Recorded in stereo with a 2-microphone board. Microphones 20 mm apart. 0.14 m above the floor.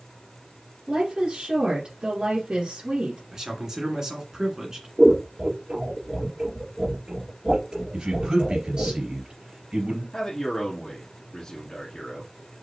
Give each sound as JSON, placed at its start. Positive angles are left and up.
{"t": 0.9, "sound": "a woman speaking", "side_deg": -45, "distance_m": 2.5}
{"t": 3.3, "sound": "a man speaking", "side_deg": -30, "distance_m": 1.6}
{"t": 5.0, "sound": "scissors", "side_deg": -50, "distance_m": 2.5}
{"t": 7.9, "sound": "a man speaking", "side_deg": -40, "distance_m": 3.0}
{"t": 10.1, "sound": "a man speaking", "side_deg": 30, "distance_m": 1.3}